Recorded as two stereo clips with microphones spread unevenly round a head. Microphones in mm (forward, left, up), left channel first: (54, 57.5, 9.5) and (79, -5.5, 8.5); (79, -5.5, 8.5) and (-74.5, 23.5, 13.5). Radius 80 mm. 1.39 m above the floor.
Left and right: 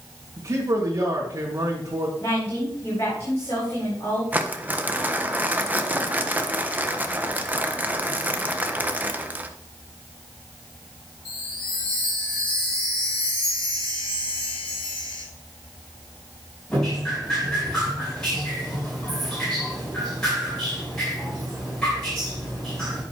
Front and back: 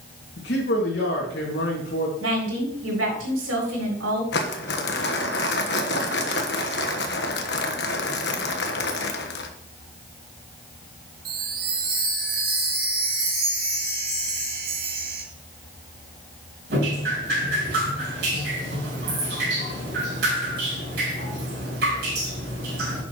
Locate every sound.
0.4 s a man speaking: 30° right, 2 m
2.2 s a woman speaking: straight behind, 4.5 m
4.3 s crumpling: 5° right, 1.3 m
11.2 s a chime: 140° left, 1.8 m
16.7 s dripping: 165° right, 4.5 m